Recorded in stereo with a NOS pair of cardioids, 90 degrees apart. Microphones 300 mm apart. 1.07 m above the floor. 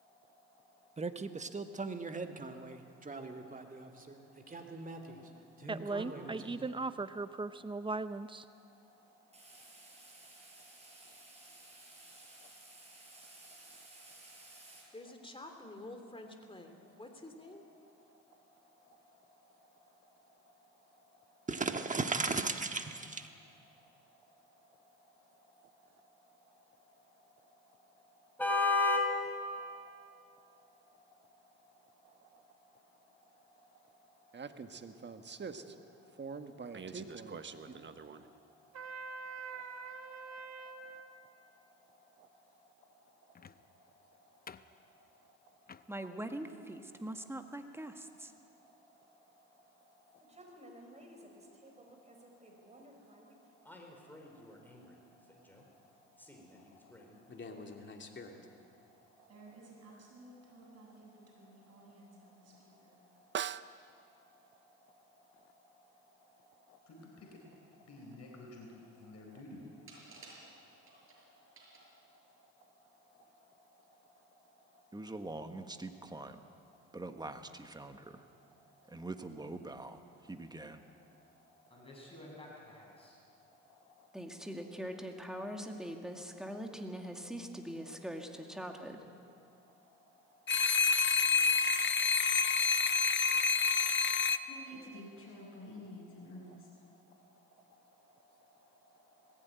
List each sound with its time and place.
1.0 s a man speaking: 20° right, 1.1 m; by 6.7 s 30° right, 4.5 m
5.7 s a woman speaking: 15° right, 0.6 m
9.3 s frying: 20° right, 7 m
14.9 s a woman speaking: 15° left, 3 m
21.5 s crumpling: 25° right, 1.2 m
28.4 s a car horn: 5° left, 4 m
34.3 s a man speaking: 35° right, 1.5 m
36.7 s a man speaking: 40° right, 1.3 m
38.7 s a trumpet: 60° right, 1.4 m
43.4 s a cupboard door: 30° left, 0.7 m
45.9 s a woman speaking: 10° right, 1.6 m
50.2 s a woman speaking: 20° right, 5.5 m
53.6 s a man speaking: 5° left, 5 m
57.3 s a man speaking: 35° left, 3 m
59.3 s a woman speaking: 55° right, 8.5 m
63.4 s a snare drum: 40° right, 0.6 m
66.9 s a man speaking: 55° left, 4 m
69.9 s crushing: 45° right, 6.5 m
74.9 s a man speaking: 15° right, 1.4 m
81.7 s a man speaking: 20° left, 8 m
84.1 s a woman speaking: straight ahead, 2.5 m
90.5 s a phone ringing: 35° left, 0.8 m
94.5 s a woman speaking: 40° left, 9.5 m